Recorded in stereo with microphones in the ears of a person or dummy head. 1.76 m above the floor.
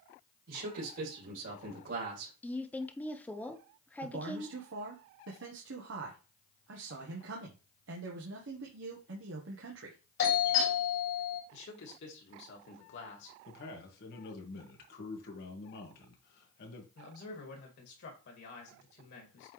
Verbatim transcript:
He shook his fist at himself in the glass. You think me a fool? cried the, the king. The barn was too far, the fence too high. I saw him coming, and there was nothing but you and the open country. He shook his fist at himself in the glass. The path, in another minute, curved around the mountain, and the... An observer would have been struck by the eyes of the two men whose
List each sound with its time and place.
0.5 s a man speaking: 75° right (ahead or behind), 3 m
2.4 s a woman speaking: 15° left (ahead or behind), 1.0 m
4.0 s a man speaking: 65° right (ahead or behind), 1.3 m
10.2 s a doorbell: 70° left (ahead or behind), 3.5 m
11.5 s a man speaking: 65° left (ahead or behind), 2.0 m
13.4 s a man speaking: 65° left (ahead or behind), 1.9 m
16.9 s a man speaking: 60° left (ahead or behind), 2.5 m